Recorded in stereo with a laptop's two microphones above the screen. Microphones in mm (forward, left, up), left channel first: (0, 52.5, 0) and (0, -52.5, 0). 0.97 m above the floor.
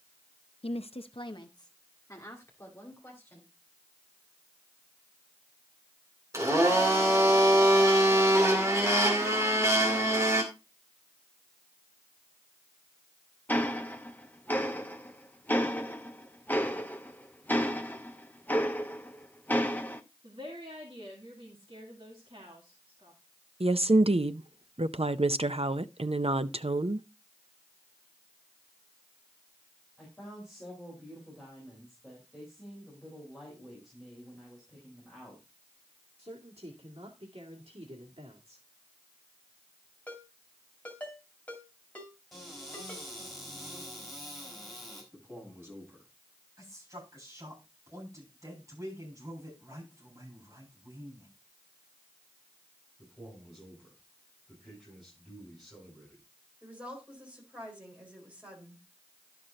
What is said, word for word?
He missed his playmates and asked but one question. The very idea of your being scared of those cows. Stop. Yes, indeed, replied Mister Howitt in an odd tone. I found several beautiful diamonds, but they seemed a little lightweight to me when I was picking them out. Certainty cannot be guaranteed in advance. The poem was over. I struck a sharp, pointed dead twig and drove it right through my right wing. The poem was over. The patroness duly celebrated. The result was as surprising as it was sudden.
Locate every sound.
0.6 s a woman speaking: 65° left (ahead or behind), 0.6 m; by 3.5 s 20° left (ahead or behind), 3 m
6.3 s a blender: 30° right (ahead or behind), 2 m
13.5 s ticking: 15° left (ahead or behind), 0.6 m
20.2 s a woman speaking: 55° right (ahead or behind), 2 m
23.6 s a woman speaking: 70° right (ahead or behind), 0.5 m
30.0 s a woman speaking: 5° right (ahead or behind), 4 m
36.2 s a man speaking: 75° right (ahead or behind), 2.0 m
40.1 s a ringtone: 15° left (ahead or behind), 2.5 m
42.3 s a cupboard door: centre (ahead or behind), 4 m
45.1 s a man speaking: 25° right (ahead or behind), 8 m
46.6 s a man speaking: 30° right (ahead or behind), 8 m
53.0 s a man speaking: centre (ahead or behind), 6.5 m
56.6 s a woman speaking: 15° right (ahead or behind), 4.5 m